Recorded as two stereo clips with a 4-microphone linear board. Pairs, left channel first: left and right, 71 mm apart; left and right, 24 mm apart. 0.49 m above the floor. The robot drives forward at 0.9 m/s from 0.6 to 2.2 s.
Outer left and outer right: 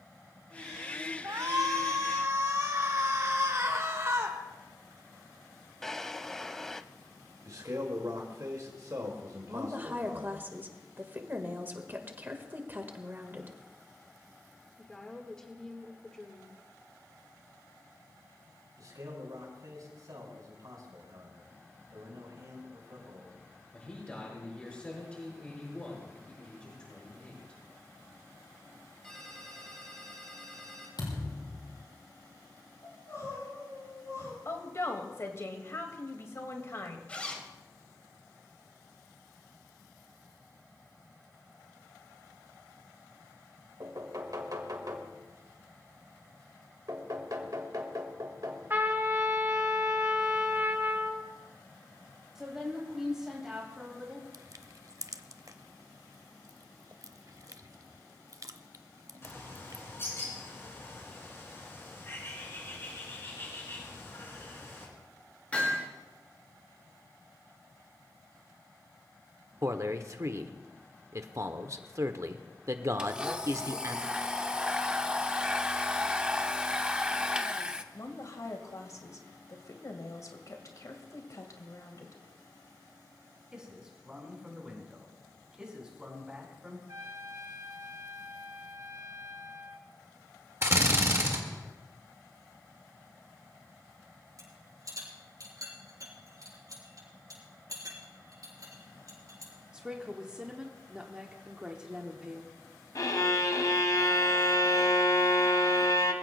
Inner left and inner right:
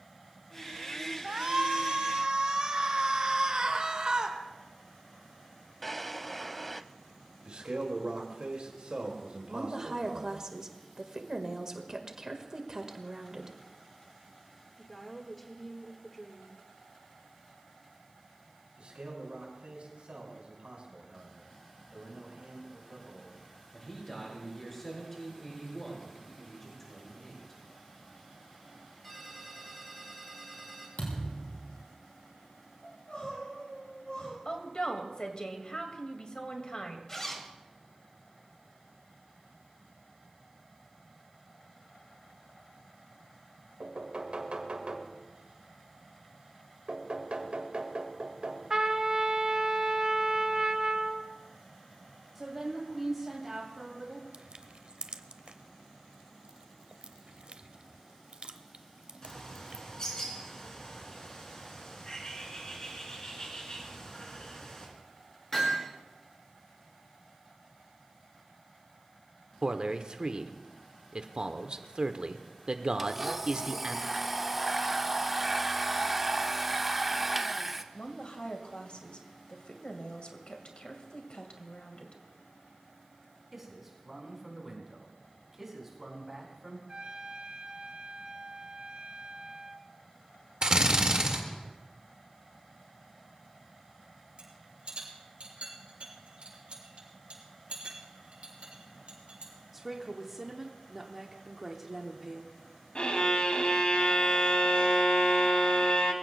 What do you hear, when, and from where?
1.2 s a shout: 50° right (ahead or behind), 1.6 m; by 4.4 s 45° right (ahead or behind), 1.7 m
5.8 s a drawer: 5° left (ahead or behind), 0.5 m
7.5 s a man speaking: 55° right (ahead or behind), 2 m
9.5 s a woman speaking: 30° right (ahead or behind), 1.8 m
14.8 s a woman speaking: 10° left (ahead or behind), 1.6 m
18.8 s a man speaking: 60° right (ahead or behind), 6 m
23.7 s a man speaking: 15° left (ahead or behind), 6 m
29.0 s a ringtone: 10° left (ahead or behind), 5 m
31.0 s a thud: 85° left, 4.5 m
32.8 s crying: 50° left (ahead or behind), 8 m
34.5 s a woman speaking: 40° left (ahead or behind), 2.5 m
37.1 s a zipper: 20° left (ahead or behind), 2 m
43.8 s knocking: 60° right (ahead or behind), 1.9 m
48.7 s a trumpet: 30° right (ahead or behind), 1.7 m
52.4 s a woman speaking: 10° right (ahead or behind), 2.5 m
54.3 s crushing: 55° right (ahead or behind), 0.7 m
59.2 s a bird: 35° left (ahead or behind), 4 m
65.5 s hammering: 20° left (ahead or behind), 6.5 m
69.6 s a man speaking: 45° right (ahead or behind), 1.0 m
73.0 s a blender: 10° right (ahead or behind), 0.8 m
77.9 s a woman speaking: 55° left (ahead or behind), 2 m
83.5 s a man speaking: 15° right (ahead or behind), 5 m
86.9 s a trumpet: 50° right (ahead or behind), 1.4 m
90.6 s a drill: 40° right (ahead or behind), 1.8 m
94.4 s a rattle: 60° right (ahead or behind), 6.5 m
99.7 s a woman speaking: 15° right (ahead or behind), 0.9 m
103.0 s a violin: 55° left (ahead or behind), 1.1 m